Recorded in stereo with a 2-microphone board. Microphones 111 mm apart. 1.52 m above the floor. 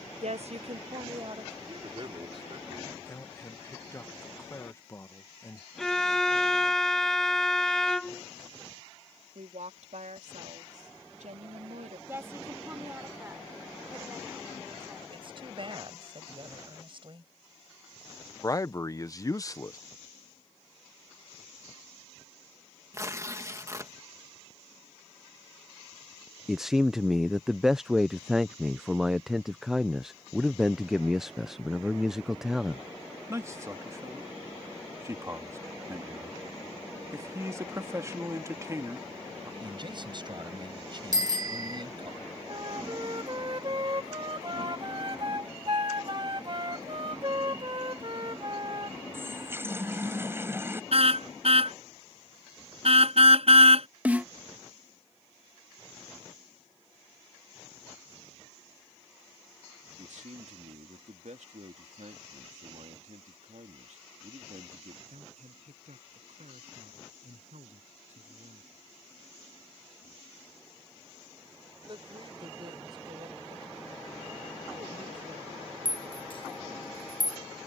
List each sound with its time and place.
0.2 s a woman speaking: 70° right (ahead or behind); by 1.6 s 40° right (ahead or behind)
1.7 s a man speaking: 45° right (ahead or behind)
3.1 s a man speaking: 25° left (ahead or behind)
5.8 s a violin: 5° left (ahead or behind)
9.3 s a woman speaking: 85° right
12.1 s a woman speaking: 20° right (ahead or behind)
15.1 s a woman speaking: 45° right (ahead or behind)
18.4 s a man speaking: 30° left (ahead or behind)
22.9 s tearing paper: 25° right (ahead or behind)
26.5 s a man speaking: 5° right (ahead or behind)
33.3 s a man speaking: 25° right (ahead or behind)
39.6 s a man speaking: 40° right (ahead or behind)
41.1 s a bicycle bell: 35° right (ahead or behind)
42.5 s a flute: 45° right (ahead or behind)
49.1 s a running tap: 20° right (ahead or behind)
50.9 s a car horn: 60° right (ahead or behind)
54.0 s a snare drum: 15° right (ahead or behind)
60.0 s a man speaking: 80° right
65.1 s a man speaking: 80° right
71.8 s a woman speaking: 45° right (ahead or behind)
75.8 s a rattle: 45° left (ahead or behind)